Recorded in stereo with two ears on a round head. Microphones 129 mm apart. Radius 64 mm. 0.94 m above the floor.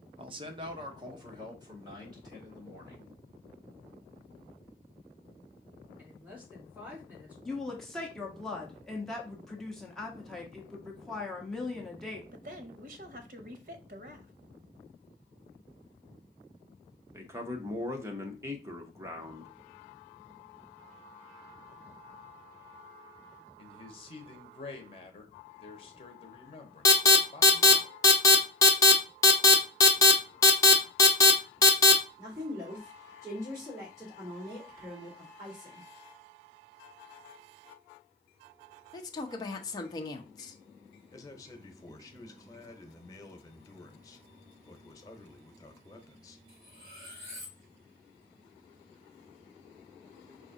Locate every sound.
0.2 s a man speaking: 40° right (ahead or behind), 0.6 m; by 3.1 s 30° right (ahead or behind), 3 m
6.0 s a woman speaking: 10° right (ahead or behind), 2.0 m
7.5 s a woman speaking: centre (ahead or behind), 0.9 m
12.3 s a woman speaking: 65° right (ahead or behind), 0.6 m
17.1 s a man speaking: 20° right (ahead or behind), 0.8 m
23.6 s a man speaking: 40° left (ahead or behind), 1.1 m
26.9 s an alarm: 20° left (ahead or behind), 0.9 m
32.2 s a woman speaking: 25° right (ahead or behind), 2.5 m
38.9 s a man speaking: 25° left (ahead or behind), 0.8 m
41.1 s a man speaking: 25° left (ahead or behind), 0.8 m
46.5 s cutlery clinking: 35° right (ahead or behind), 4 m